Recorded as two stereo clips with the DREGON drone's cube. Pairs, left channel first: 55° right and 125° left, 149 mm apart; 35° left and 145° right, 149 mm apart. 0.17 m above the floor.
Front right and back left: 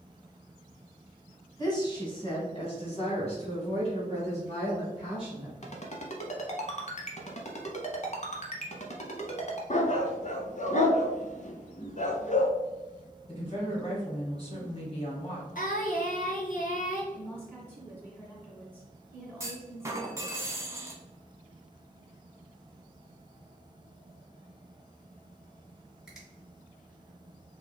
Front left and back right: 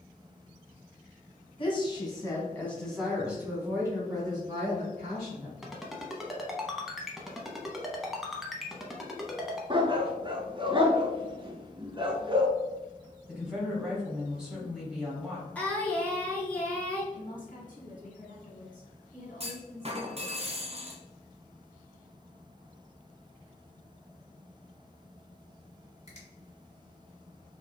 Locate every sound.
1.6 s a woman speaking: straight ahead, 1.5 m; by 5.5 s 105° right, 2.5 m
5.6 s a ringtone: 60° right, 0.7 m
9.7 s a dog barking: 90° right, 0.5 m
13.3 s a woman speaking: 60° right, 1.9 m
15.6 s singing: 45° right, 0.9 m
17.1 s a woman speaking: 45° left, 1.7 m
19.4 s a clunk: 170° right, 0.6 m
26.1 s a finger snap: 40° left, 1.4 m